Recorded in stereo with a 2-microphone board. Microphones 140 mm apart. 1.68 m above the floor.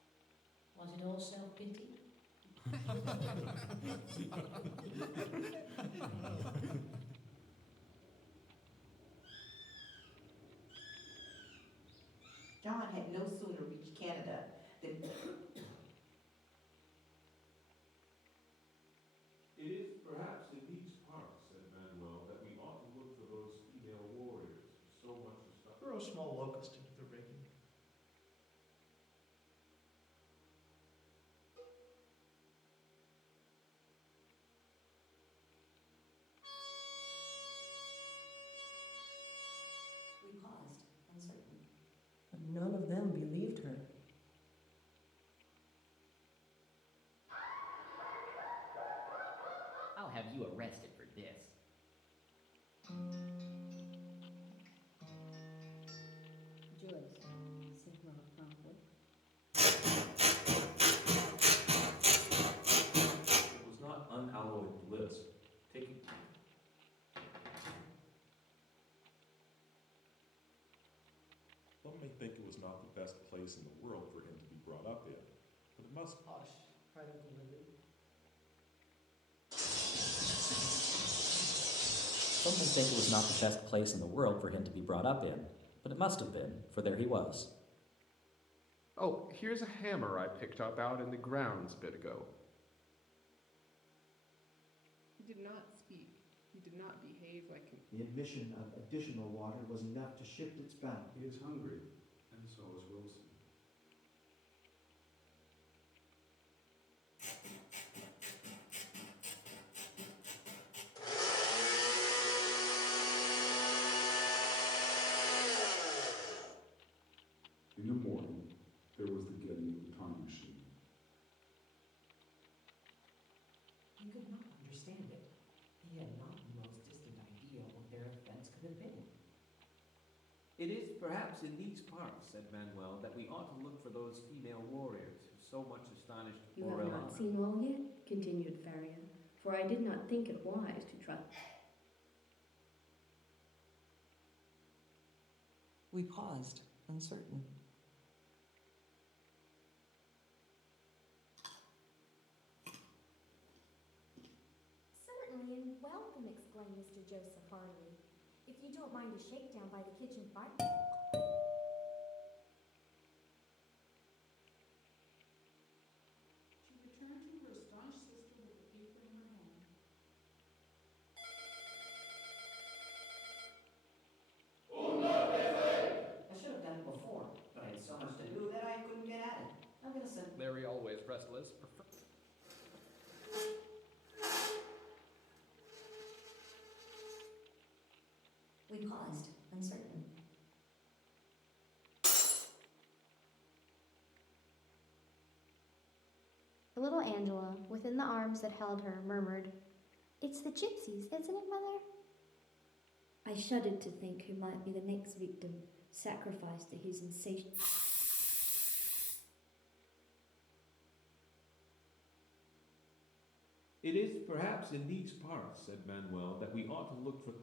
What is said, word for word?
Was it all self-pity? John had no sooner reached Canada than... It is perhaps in these parts, said Manuel, that we ought to look for those female warriors. So much of stuff. Throw a small locust into the rigging. We paused, uncertain. None of them believed her. I'll have you arrested for this. Joyce, said Rob promptly. It was not unalloyed bliss. Taking One may think it was not the best place in the world for him to be brought up in, but it must... Hush, cried Uncle Henry. Some may think it was not the best place in the world for him to be brought up in, but it must have been, for there he was. Oh, here's a hammer I picked up out in the grounds a bit ago. He did not speak. He did not behave like him. The admission of additional water was enough to shift its bound. He is hungry, and so is Wilson. In the morning, there was the getting of the time machine. He could not understand it. He had not the most distant idea what their offense could have been. It is perhaps in these parts, said Manuel, that we ought to look for those female warriors who so much astonished You have Orellana. Not seen all yet, continued Faria, for I did not think it wise to try. We paused, uncertain. Certainly, and welcome, exclaimed Mister Joseph heartily. If you don't mind a shakedown by the kitchen fire. She returned to her astonished sister with the paper in her hand. I should have done it before, but I had so much to do that I couldn't get at it. I'm gonna send Larry, always restless. We paused, uncertain. The little Angela, within the arms that held her, murmured, "It's the gypsies, isn't it, Mother?" I shuddered to think who might be the next victim, sacrificed to his insatiable... It is perhaps in these parts, said Manuel, that we ought to look for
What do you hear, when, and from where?
0.8 s a woman speaking: 45° left (ahead or behind), 2.5 m
2.6 s laughter: 5° left (ahead or behind), 0.9 m
7.2 s a bird: 45° right (ahead or behind), 4.5 m
12.6 s a woman speaking: 40° right (ahead or behind), 5 m
15.0 s a cough: 40° right (ahead or behind), 4 m
19.6 s a man speaking: 85° right, 3 m
25.8 s a man speaking: 5° left (ahead or behind), 2 m
31.6 s a cowbell: 20° left (ahead or behind), 3 m
36.4 s a trumpet: 25° right (ahead or behind), 4.5 m
40.2 s a woman speaking: 45° left (ahead or behind), 3.5 m
42.3 s a woman speaking: 20° left (ahead or behind), 1.2 m
47.3 s laughter: 70° right (ahead or behind), 4 m
50.0 s a man speaking: 10° right (ahead or behind), 0.7 m
52.8 s a guitar: 10° left (ahead or behind), 2.0 m
56.7 s a woman speaking: 50° left (ahead or behind), 0.8 m
59.5 s scissors: 45° right (ahead or behind), 0.6 m
63.5 s a man speaking: 15° right (ahead or behind), 3 m
66.0 s a cupboard door: 25° right (ahead or behind), 1.2 m
71.8 s a man speaking: 75° left (ahead or behind), 0.8 m
76.3 s a man speaking: 5° left (ahead or behind), 1.8 m
79.5 s a bird: 25° right (ahead or behind), 2.5 m
82.4 s a man speaking: 40° left (ahead or behind), 0.6 m
89.0 s a man speaking: 10° left (ahead or behind), 0.6 m
95.2 s a woman speaking: 80° right, 0.6 m
97.9 s a man speaking: 60° left (ahead or behind), 3 m
101.1 s a man speaking: 35° right (ahead or behind), 4 m
107.2 s scissors: 60° left (ahead or behind), 0.8 m
111.0 s a blender: 30° left (ahead or behind), 1.5 m
117.8 s a man speaking: 30° left (ahead or behind), 3 m
124.0 s a woman speaking: 85° right, 1.8 m
130.6 s a man speaking: 20° left (ahead or behind), 0.8 m
136.6 s a woman speaking: 80° left, 1.0 m
141.3 s a sneeze: centre (ahead or behind), 4.5 m
145.9 s a woman speaking: 40° right (ahead or behind), 0.5 m
151.4 s chewing: 55° right (ahead or behind), 0.8 m
154.9 s a woman speaking: 25° left (ahead or behind), 1.6 m
160.6 s a doorbell: 5° right (ahead or behind), 1.0 m
166.6 s a woman speaking: 55° left (ahead or behind), 3 m
171.2 s a ringtone: 30° left (ahead or behind), 2 m
174.7 s a shout: 35° right (ahead or behind), 4 m
176.3 s a man speaking: 50° right (ahead or behind), 3.5 m
180.4 s a man speaking: 10° right (ahead or behind), 0.7 m
181.9 s a squeak: 20° right (ahead or behind), 0.8 m
188.7 s a woman speaking: 80° right, 3 m
192.0 s breaking glass: 5° right (ahead or behind), 3 m
196.8 s a woman speaking: 20° left (ahead or behind), 0.7 m
203.2 s a woman speaking: 70° right (ahead or behind), 0.8 m
207.5 s a hiss: 10° right (ahead or behind), 1.3 m
213.8 s a man speaking: 60° left (ahead or behind), 0.7 m